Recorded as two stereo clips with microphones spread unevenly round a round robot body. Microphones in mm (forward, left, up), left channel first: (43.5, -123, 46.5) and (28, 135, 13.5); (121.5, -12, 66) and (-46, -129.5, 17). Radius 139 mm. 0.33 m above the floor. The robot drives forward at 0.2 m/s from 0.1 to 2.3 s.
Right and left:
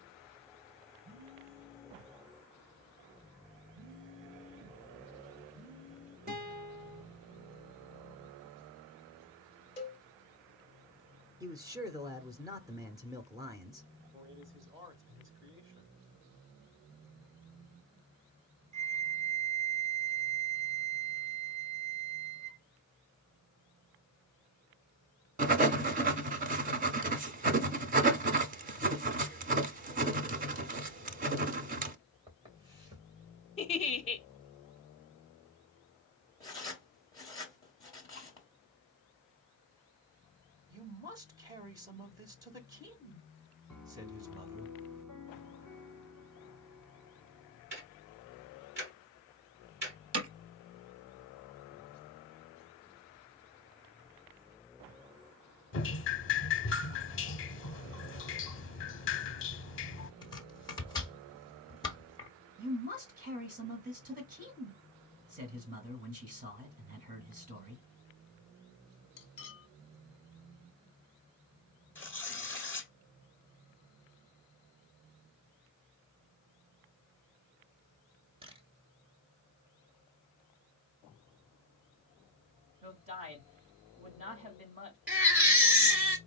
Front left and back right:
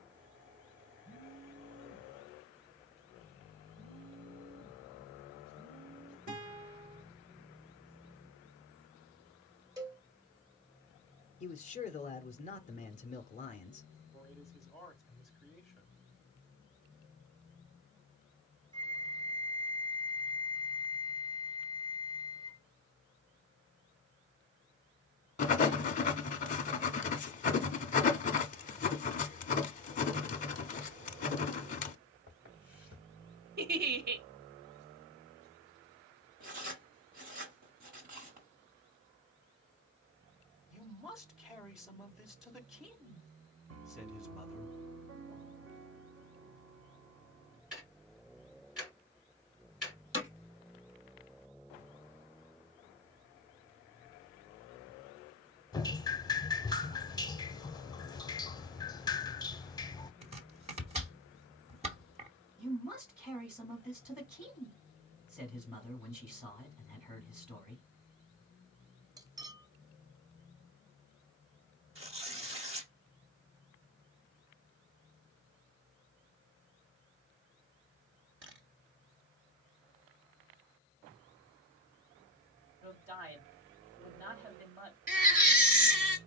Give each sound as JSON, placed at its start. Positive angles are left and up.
{"t": 1.0, "sound": "a phone buzzing", "azimuth_deg": 145, "distance_m": 2.5}
{"t": 6.3, "sound": "a guitar", "azimuth_deg": 160, "distance_m": 2.0}
{"t": 9.8, "sound": "a cowbell", "azimuth_deg": -135, "distance_m": 1.6}
{"t": 11.4, "sound": "a man speaking", "azimuth_deg": 70, "distance_m": 0.9}
{"t": 14.1, "sound": "a man speaking", "azimuth_deg": 150, "distance_m": 1.1}
{"t": 18.7, "sound": "a flute", "azimuth_deg": 155, "distance_m": 0.6}
{"t": 25.4, "sound": "writing", "azimuth_deg": 90, "distance_m": 0.7}
{"t": 32.3, "sound": "footsteps", "azimuth_deg": 170, "distance_m": 2.0}
{"t": 33.6, "sound": "a giggle", "azimuth_deg": -155, "distance_m": 0.6}
{"t": 36.4, "sound": "writing", "azimuth_deg": -165, "distance_m": 1.2}
{"t": 40.7, "sound": "a man speaking", "azimuth_deg": 150, "distance_m": 1.0}
{"t": 43.7, "sound": "a piano", "azimuth_deg": -175, "distance_m": 0.7}
{"t": 47.7, "sound": "ticking", "azimuth_deg": 135, "distance_m": 3.0}
{"t": 50.1, "sound": "hammering", "azimuth_deg": 140, "distance_m": 1.6}
{"t": 55.7, "sound": "dripping", "azimuth_deg": -45, "distance_m": 0.5}
{"t": 60.2, "sound": "chopping", "azimuth_deg": -160, "distance_m": 1.2}
{"t": 62.6, "sound": "a man speaking", "azimuth_deg": 140, "distance_m": 1.6}
{"t": 69.2, "sound": "cutlery clinking", "azimuth_deg": -100, "distance_m": 0.8}
{"t": 72.0, "sound": "tearing paper", "azimuth_deg": -175, "distance_m": 1.6}
{"t": 78.4, "sound": "a camera shutter", "azimuth_deg": 165, "distance_m": 0.8}
{"t": 82.8, "sound": "a man speaking", "azimuth_deg": 150, "distance_m": 2.5}
{"t": 85.1, "sound": "a baby crying", "azimuth_deg": 175, "distance_m": 0.9}